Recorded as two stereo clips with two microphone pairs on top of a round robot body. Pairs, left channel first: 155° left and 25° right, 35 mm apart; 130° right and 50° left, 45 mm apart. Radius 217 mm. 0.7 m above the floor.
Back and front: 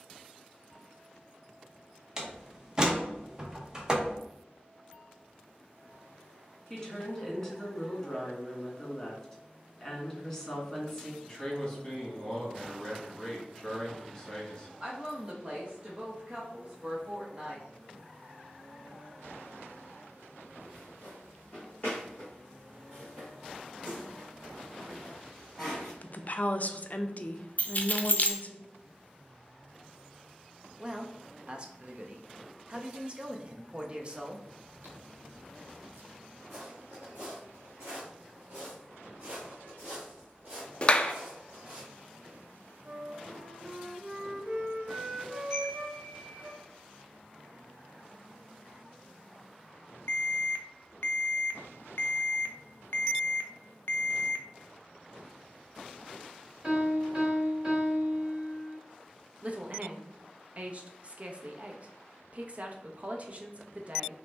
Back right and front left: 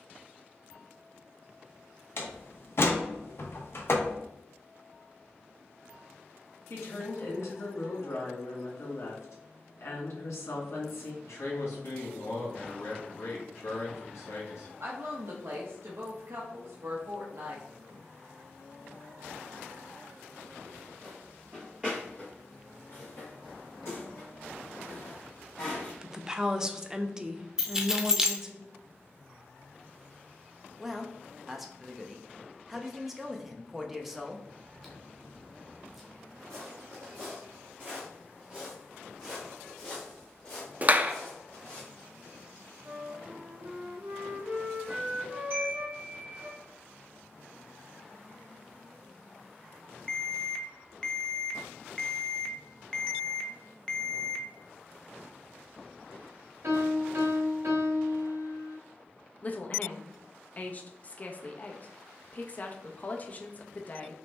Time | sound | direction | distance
2.2 | a door slam | 95° right | 0.9 m
6.7 | a woman speaking | 120° right | 2 m
11.2 | a man speaking | 120° right | 1.8 m
14.8 | a woman speaking | 40° left | 1.0 m
20.5 | footsteps | 70° left | 0.9 m
26.0 | a woman speaking | 120° left | 0.6 m
27.6 | keys jangling | 120° left | 0.8 m
30.8 | a man speaking | 5° right | 0.9 m
34.6 | chewing | 40° right | 0.9 m
36.5 | footsteps | 50° left | 1.1 m
40.8 | a clap | 100° left | 0.5 m
42.9 | a flute | 20° left | 1.2 m
45.5 | a chime | 80° left | 2 m
50.1 | an alarm | 155° left | 0.5 m
56.6 | a piano | 50° left | 1.7 m
59.4 | a woman speaking | 70° right | 0.8 m